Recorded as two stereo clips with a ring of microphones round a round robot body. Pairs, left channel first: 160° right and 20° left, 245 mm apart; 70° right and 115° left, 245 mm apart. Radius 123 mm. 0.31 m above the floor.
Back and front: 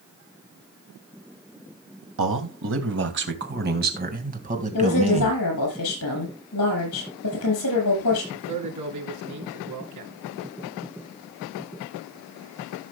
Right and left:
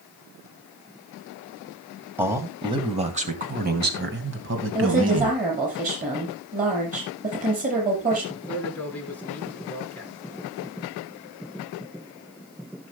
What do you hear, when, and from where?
2.2 s a man speaking: 30° left, 2.5 m; by 5.4 s 90° left, 3.5 m
4.7 s a woman speaking: 170° left, 7.5 m
8.3 s a man speaking: 15° left, 4 m